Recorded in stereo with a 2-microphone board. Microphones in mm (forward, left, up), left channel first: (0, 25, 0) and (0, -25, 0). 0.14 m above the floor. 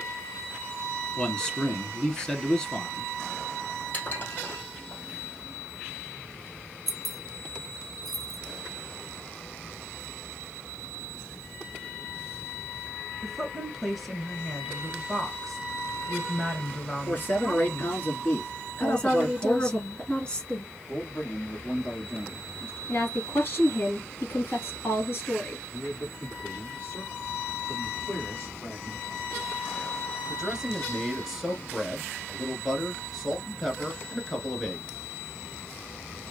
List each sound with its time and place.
1.2 s a man speaking: 15° left (ahead or behind), 1.3 m
3.9 s dishes clattering: 35° left (ahead or behind), 3 m
6.9 s keys jangling: 5° left (ahead or behind), 0.8 m
13.2 s a woman speaking: centre (ahead or behind), 1.6 m
17.1 s a man speaking: 35° left (ahead or behind), 1.9 m
18.8 s a woman speaking: 20° left (ahead or behind), 1.1 m
20.9 s a man speaking: 30° left (ahead or behind), 2 m
22.9 s a woman speaking: 45° left (ahead or behind), 3 m
25.7 s a man speaking: 30° left (ahead or behind), 2.5 m
30.3 s a man speaking: centre (ahead or behind), 2 m